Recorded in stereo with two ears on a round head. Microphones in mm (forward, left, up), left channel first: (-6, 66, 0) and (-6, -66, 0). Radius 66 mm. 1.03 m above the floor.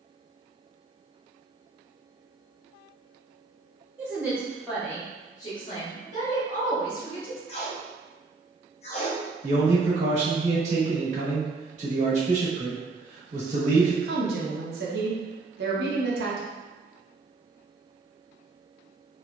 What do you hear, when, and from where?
4.0 s a woman speaking: 15° right (ahead or behind), 1.4 m; by 7.4 s 65° left (ahead or behind), 1.7 m
7.5 s tape being pulled: 45° left (ahead or behind), 0.5 m
9.4 s a man speaking: 50° right (ahead or behind), 1.3 m
14.0 s a woman speaking: 75° right (ahead or behind), 0.8 m